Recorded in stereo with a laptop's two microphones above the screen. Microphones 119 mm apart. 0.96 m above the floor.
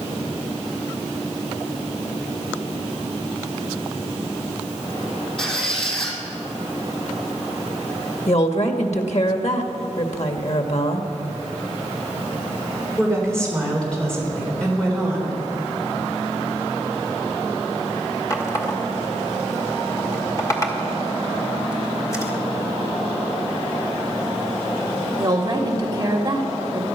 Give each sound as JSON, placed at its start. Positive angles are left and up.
{"t": 5.4, "sound": "a squeak", "side_deg": 45, "distance_m": 2.5}
{"t": 8.3, "sound": "a woman speaking", "side_deg": 65, "distance_m": 1.7}
{"t": 13.0, "sound": "a woman speaking", "side_deg": 5, "distance_m": 3.5}
{"t": 18.3, "sound": "a running tap", "side_deg": 25, "distance_m": 1.5}
{"t": 25.2, "sound": "a woman speaking", "side_deg": -30, "distance_m": 2.0}